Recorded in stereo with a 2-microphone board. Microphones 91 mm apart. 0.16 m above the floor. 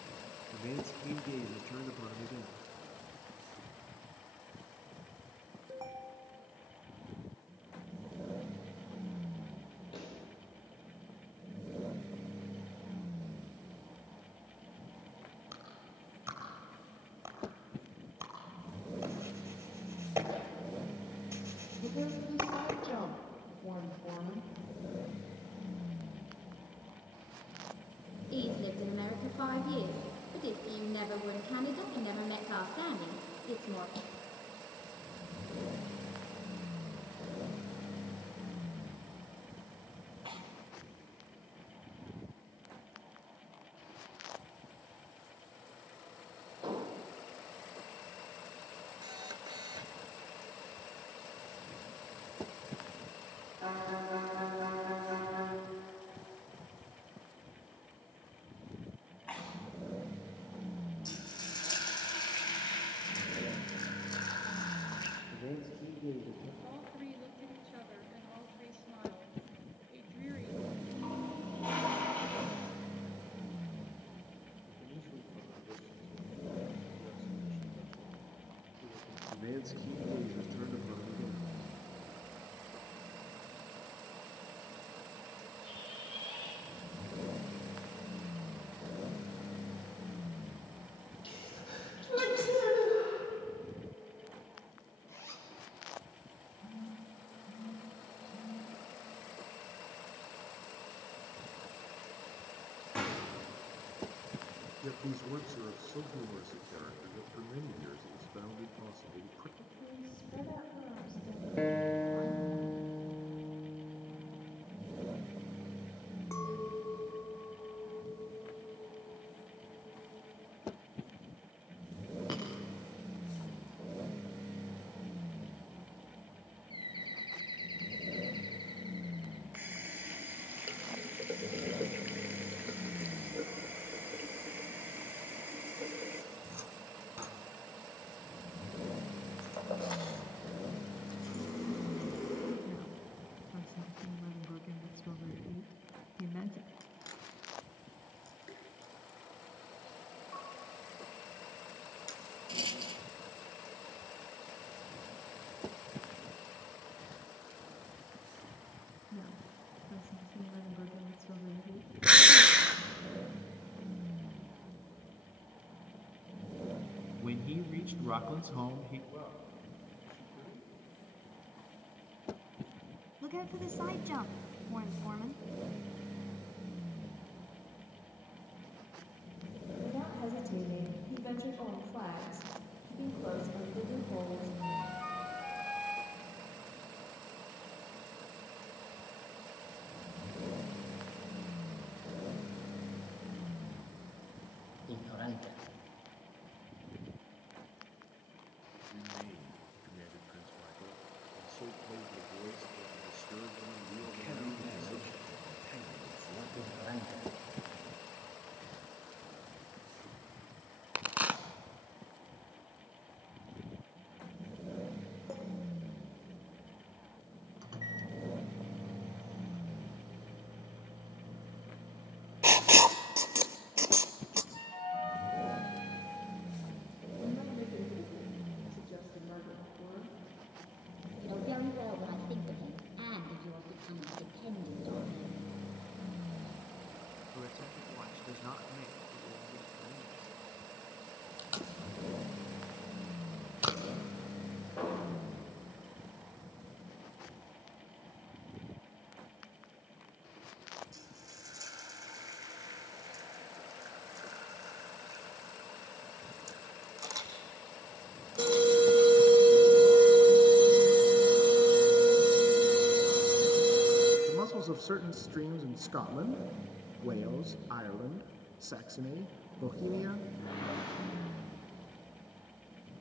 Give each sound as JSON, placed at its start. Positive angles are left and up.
{"t": 0.5, "sound": "a man speaking", "side_deg": 30, "distance_m": 1.2}
{"t": 5.7, "sound": "a ringtone", "side_deg": -40, "distance_m": 1.0}
{"t": 9.9, "sound": "a pop", "side_deg": 70, "distance_m": 7.5}
{"t": 15.5, "sound": "a clap", "side_deg": -30, "distance_m": 4.0}
{"t": 21.8, "sound": "a woman speaking", "side_deg": 70, "distance_m": 6.0}
{"t": 28.3, "sound": "a woman speaking", "side_deg": 55, "distance_m": 2.5}
{"t": 34.0, "sound": "crushing", "side_deg": 70, "distance_m": 2.0}
{"t": 40.2, "sound": "tearing paper", "side_deg": -65, "distance_m": 3.5}
{"t": 46.6, "sound": "an explosion", "side_deg": -55, "distance_m": 1.6}
{"t": 49.0, "sound": "a camera shutter", "side_deg": -55, "distance_m": 1.0}
{"t": 53.6, "sound": "a violin", "side_deg": -50, "distance_m": 5.0}
{"t": 59.3, "sound": "tearing paper", "side_deg": 15, "distance_m": 7.5}
{"t": 61.0, "sound": "frying", "side_deg": 55, "distance_m": 2.5}
{"t": 65.3, "sound": "a man speaking", "side_deg": 60, "distance_m": 2.5}
{"t": 66.6, "sound": "a woman speaking", "side_deg": -10, "distance_m": 3.0}
{"t": 70.8, "sound": "a toilet flushing", "side_deg": 20, "distance_m": 4.5}
{"t": 74.7, "sound": "a man speaking", "side_deg": 5, "distance_m": 4.0}
{"t": 79.3, "sound": "a man speaking", "side_deg": -45, "distance_m": 2.5}
{"t": 85.6, "sound": "laughter", "side_deg": 80, "distance_m": 8.5}
{"t": 91.2, "sound": "a sneeze", "side_deg": 75, "distance_m": 8.0}
{"t": 95.1, "sound": "a zipper", "side_deg": 30, "distance_m": 4.0}
{"t": 96.6, "sound": "a phone buzzing", "side_deg": 60, "distance_m": 9.0}
{"t": 103.0, "sound": "a gunshot", "side_deg": 15, "distance_m": 6.5}
{"t": 104.8, "sound": "a man speaking", "side_deg": -40, "distance_m": 1.7}
{"t": 109.6, "sound": "a woman speaking", "side_deg": 60, "distance_m": 6.5}
{"t": 111.6, "sound": "a guitar", "side_deg": 15, "distance_m": 0.7}
{"t": 116.3, "sound": "a clink", "side_deg": 35, "distance_m": 0.8}
{"t": 122.3, "sound": "breaking glass", "side_deg": 55, "distance_m": 7.5}
{"t": 126.7, "sound": "a bird", "side_deg": -65, "distance_m": 1.6}
{"t": 129.5, "sound": "a running tap", "side_deg": -20, "distance_m": 2.5}
{"t": 136.3, "sound": "a cupboard door", "side_deg": -25, "distance_m": 1.3}
{"t": 139.6, "sound": "keys jangling", "side_deg": 60, "distance_m": 7.0}
{"t": 141.2, "sound": "a running tap", "side_deg": 40, "distance_m": 6.0}
{"t": 142.7, "sound": "a woman speaking", "side_deg": 15, "distance_m": 1.0}
{"t": 146.8, "sound": "a crack", "side_deg": 45, "distance_m": 3.0}
{"t": 152.5, "sound": "a rattle", "side_deg": -75, "distance_m": 1.0}
{"t": 159.1, "sound": "a woman speaking", "side_deg": 30, "distance_m": 1.9}
{"t": 162.0, "sound": "a drill", "side_deg": -10, "distance_m": 1.7}
{"t": 167.2, "sound": "a man speaking", "side_deg": -20, "distance_m": 1.4}
{"t": 169.1, "sound": "a man speaking", "side_deg": 30, "distance_m": 5.5}
{"t": 173.2, "sound": "a woman speaking", "side_deg": -25, "distance_m": 1.1}
{"t": 179.8, "sound": "a woman speaking", "side_deg": 30, "distance_m": 5.0}
{"t": 184.6, "sound": "a flute", "side_deg": -5, "distance_m": 1.2}
{"t": 194.9, "sound": "a man speaking", "side_deg": 55, "distance_m": 2.0}
{"t": 198.9, "sound": "a man speaking", "side_deg": 5, "distance_m": 2.0}
{"t": 204.0, "sound": "a man speaking", "side_deg": 20, "distance_m": 3.5}
{"t": 206.5, "sound": "a man speaking", "side_deg": -35, "distance_m": 2.0}
{"t": 210.9, "sound": "a crack", "side_deg": -20, "distance_m": 0.8}
{"t": 215.3, "sound": "a clink", "side_deg": 30, "distance_m": 5.0}
{"t": 217.6, "sound": "a microwave", "side_deg": -50, "distance_m": 1.2}
{"t": 222.4, "sound": "writing", "side_deg": -30, "distance_m": 0.6}
{"t": 224.5, "sound": "a flute", "side_deg": 55, "distance_m": 9.0}
{"t": 227.2, "sound": "a woman speaking", "side_deg": 55, "distance_m": 3.0}
{"t": 231.2, "sound": "a woman speaking", "side_deg": -60, "distance_m": 2.5}
{"t": 237.3, "sound": "a man speaking", "side_deg": -15, "distance_m": 1.4}
{"t": 241.4, "sound": "tape being pulled", "side_deg": -20, "distance_m": 1.4}
{"t": 244.8, "sound": "an explosion", "side_deg": 25, "distance_m": 5.0}
{"t": 250.9, "sound": "frying", "side_deg": -40, "distance_m": 1.4}
{"t": 257.0, "sound": "a camera shutter", "side_deg": -40, "distance_m": 2.5}
{"t": 258.4, "sound": "an alarm", "side_deg": -65, "distance_m": 5.0}
{"t": 264.3, "sound": "a man speaking", "side_deg": -45, "distance_m": 1.3}
{"t": 270.4, "sound": "a whoosh", "side_deg": 50, "distance_m": 4.5}